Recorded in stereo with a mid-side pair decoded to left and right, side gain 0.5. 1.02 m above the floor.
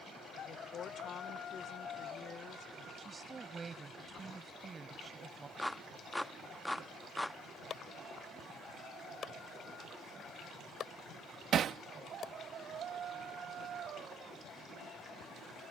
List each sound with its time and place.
0.5 s a woman speaking: 55° left
3.0 s a woman speaking: 30° right
5.6 s a clap: 5° left
7.7 s chopping: 50° left
11.5 s hammering: 55° right